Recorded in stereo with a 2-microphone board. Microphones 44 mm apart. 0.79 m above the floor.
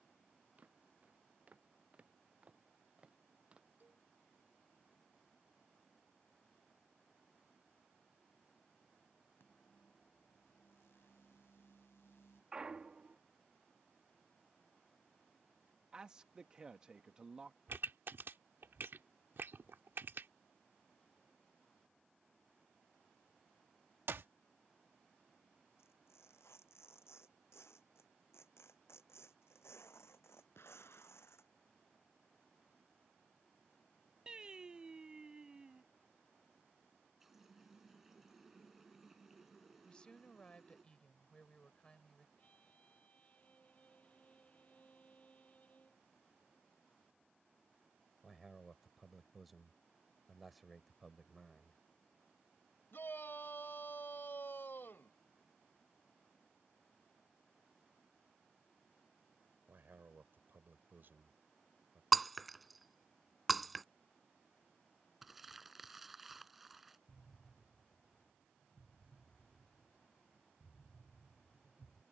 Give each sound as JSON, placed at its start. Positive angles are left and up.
{"t": 0.6, "sound": "footsteps", "side_deg": -35}
{"t": 3.8, "sound": "a cowbell", "side_deg": -45}
{"t": 9.4, "sound": "a microwave", "side_deg": 70}
{"t": 12.5, "sound": "a clunk", "side_deg": -20}
{"t": 15.9, "sound": "a man speaking", "side_deg": -20}
{"t": 17.7, "sound": "a pop", "side_deg": -60}
{"t": 24.1, "sound": "a clap", "side_deg": -65}
{"t": 25.8, "sound": "tearing paper", "side_deg": 90}
{"t": 30.6, "sound": "an explosion", "side_deg": 70}
{"t": 34.3, "sound": "singing", "side_deg": -15}
{"t": 37.2, "sound": "a running tap", "side_deg": -5}
{"t": 39.8, "sound": "a woman speaking", "side_deg": 25}
{"t": 42.4, "sound": "a violin", "side_deg": 30}
{"t": 48.2, "sound": "a man speaking", "side_deg": -5}
{"t": 52.9, "sound": "a shout", "side_deg": 55}
{"t": 59.7, "sound": "a man speaking", "side_deg": -55}
{"t": 62.1, "sound": "breaking glass", "side_deg": 0}
{"t": 65.2, "sound": "crumpling", "side_deg": -5}
{"t": 67.1, "sound": "an explosion", "side_deg": 30}